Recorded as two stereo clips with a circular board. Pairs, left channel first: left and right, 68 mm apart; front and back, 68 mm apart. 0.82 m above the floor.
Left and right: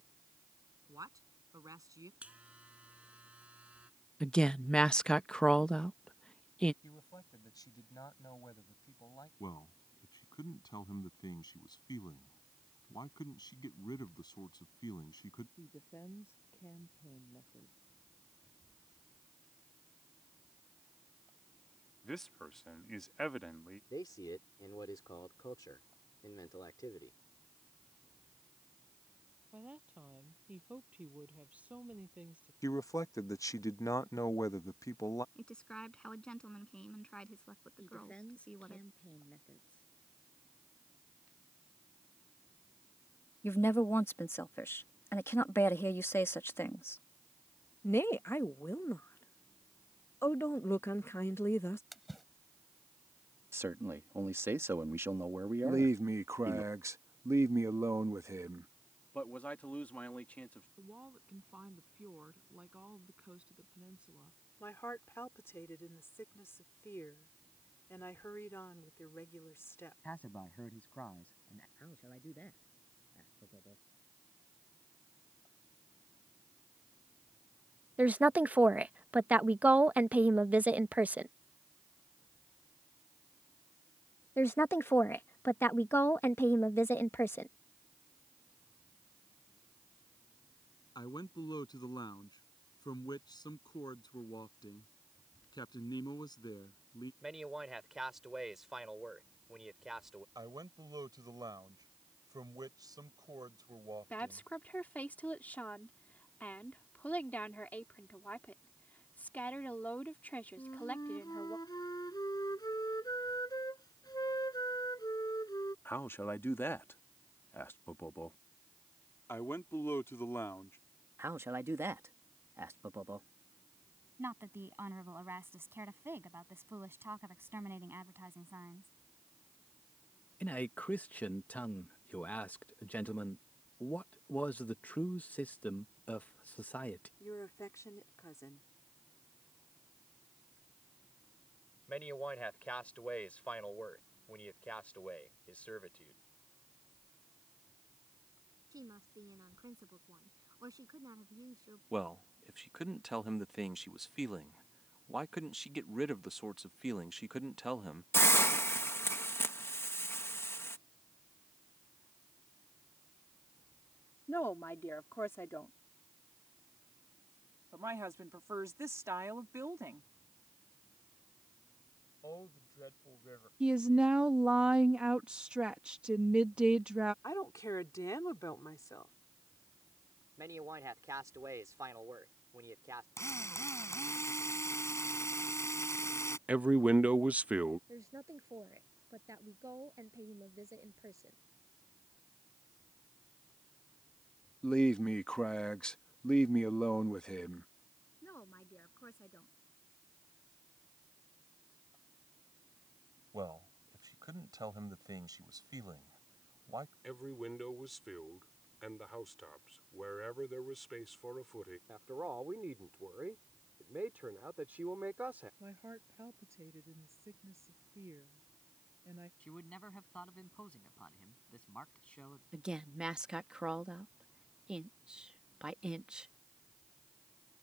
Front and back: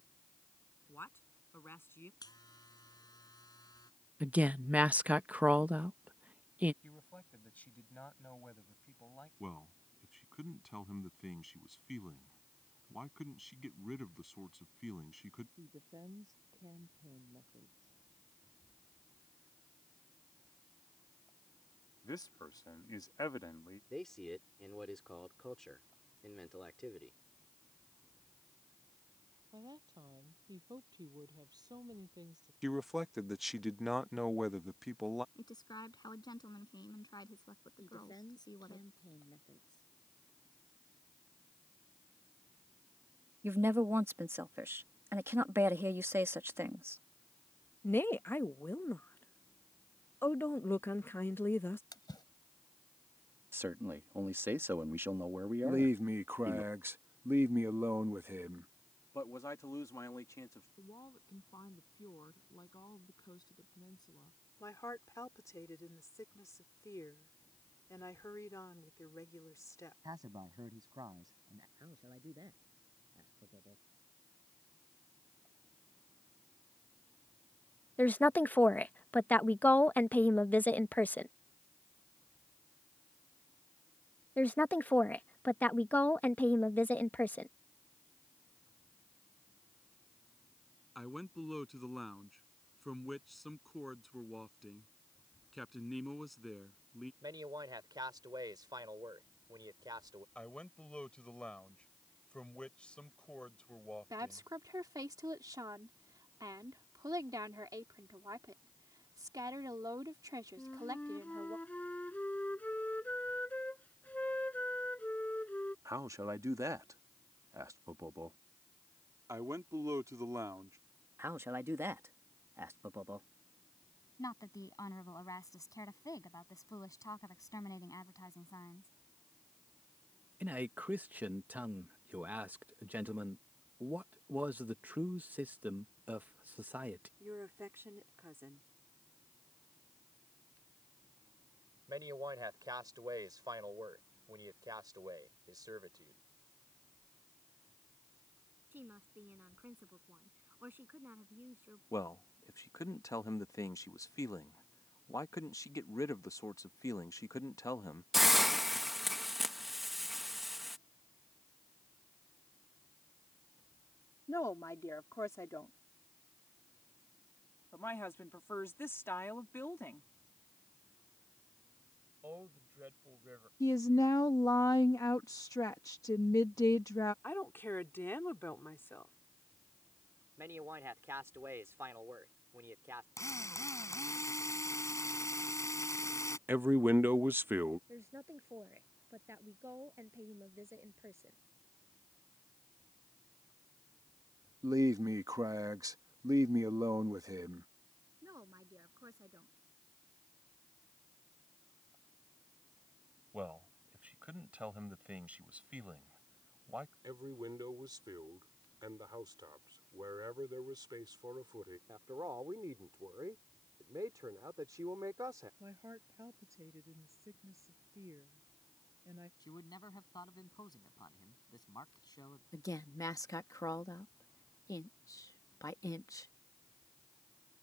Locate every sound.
0.9 s a woman speaking: 55° right
2.2 s a buzzer: 20° right
4.2 s a woman speaking: 150° left
6.8 s a man speaking: 70° left
9.4 s a man speaking: 95° left
15.6 s a woman speaking: 145° left
22.0 s a man speaking: 5° left
23.9 s a man speaking: 85° left
29.5 s a woman speaking: 160° right
32.6 s a man speaking: 95° left
35.4 s a woman speaking: 15° left
37.8 s a woman speaking: 20° left
43.4 s a woman speaking: 135° left
47.8 s a woman speaking: 50° left
51.9 s a splash: straight ahead
53.5 s a man speaking: 130° right
55.6 s a man speaking: 130° right
59.1 s a man speaking: 25° left
60.8 s a woman speaking: 15° right
64.6 s a woman speaking: 40° left
70.0 s a man speaking: 160° left
71.8 s a man speaking: 155° left
78.0 s a woman speaking: 40° right
84.4 s a woman speaking: 55° left
91.0 s a man speaking: 90° left
97.2 s a man speaking: 175° right
100.3 s a man speaking: 75° right
104.1 s a woman speaking: 155° left
110.6 s a flute: 70° left
115.8 s a man speaking: 145° left
119.3 s a man speaking: 140° left
121.2 s a man speaking: 135° right
124.2 s a woman speaking: 35° right
130.4 s a man speaking: 135° left
137.2 s a woman speaking: 130° left
141.9 s a man speaking: 160° left
148.7 s a woman speaking: 120° right
151.9 s a man speaking: 5° right
158.1 s a hiss: 95° left
164.3 s a woman speaking: 40° left
167.7 s a woman speaking: 50° right
172.2 s a man speaking: 120° left
173.6 s a woman speaking: 20° right
177.2 s a woman speaking: 55° left
180.4 s a man speaking: 130° right
183.2 s a drill: 45° left
186.5 s a man speaking: 145° right
187.9 s a woman speaking: 130° right
194.6 s a man speaking: 165° left
198.2 s a woman speaking: 145° left
203.3 s a man speaking: 110° right
207.0 s a man speaking: straight behind
211.9 s a man speaking: 155° right
215.6 s a woman speaking: 135° right
219.4 s a man speaking: 20° left
222.5 s a woman speaking: 15° right